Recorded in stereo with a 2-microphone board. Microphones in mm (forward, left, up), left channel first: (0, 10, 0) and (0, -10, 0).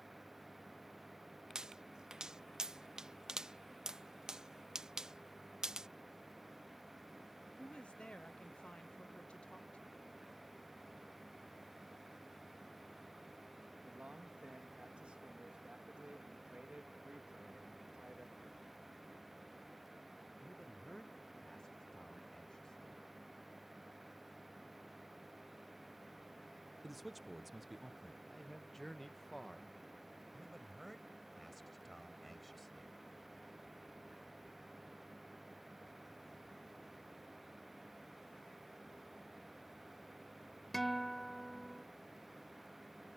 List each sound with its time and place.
1.6 s a pop: 35° right (ahead or behind)
7.6 s a woman speaking: 75° left (ahead or behind)
13.8 s a man speaking: 75° right (ahead or behind)
20.4 s a man speaking: 40° left (ahead or behind)
26.8 s a man speaking: centre (ahead or behind)
28.2 s a man speaking: 15° left (ahead or behind)
30.3 s a man speaking: 5° left (ahead or behind)
40.7 s a guitar: 10° left (ahead or behind)